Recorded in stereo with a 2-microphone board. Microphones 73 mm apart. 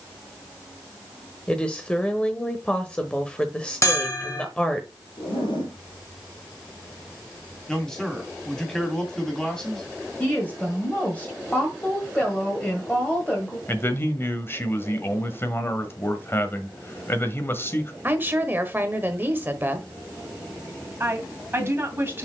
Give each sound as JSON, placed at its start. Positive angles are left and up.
{"t": 1.5, "sound": "a woman speaking", "side_deg": 15, "distance_m": 0.9}
{"t": 3.8, "sound": "a bell", "side_deg": 40, "distance_m": 1.7}
{"t": 5.2, "sound": "a zipper", "side_deg": 85, "distance_m": 3.0}
{"t": 7.7, "sound": "a man speaking", "side_deg": 10, "distance_m": 2.0}
{"t": 10.2, "sound": "a woman speaking", "side_deg": 20, "distance_m": 1.5}
{"t": 13.7, "sound": "a man speaking", "side_deg": 30, "distance_m": 1.1}
{"t": 18.0, "sound": "a woman speaking", "side_deg": -25, "distance_m": 1.3}
{"t": 21.0, "sound": "a woman speaking", "side_deg": -30, "distance_m": 2.5}